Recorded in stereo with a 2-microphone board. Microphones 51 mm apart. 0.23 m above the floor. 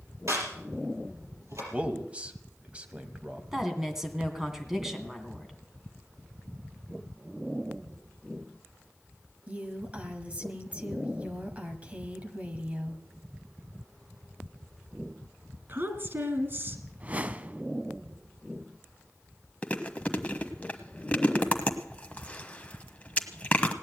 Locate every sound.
0.3 s a crack: 65° right (ahead or behind), 5.5 m
1.7 s a man speaking: 25° right (ahead or behind), 1.5 m
3.5 s a woman speaking: 5° right (ahead or behind), 2.5 m
9.5 s a woman speaking: 25° right (ahead or behind), 1.7 m
15.7 s a woman speaking: 40° right (ahead or behind), 3 m
17.0 s a whoosh: 25° right (ahead or behind), 0.5 m
19.6 s chewing: 25° left (ahead or behind), 1.2 m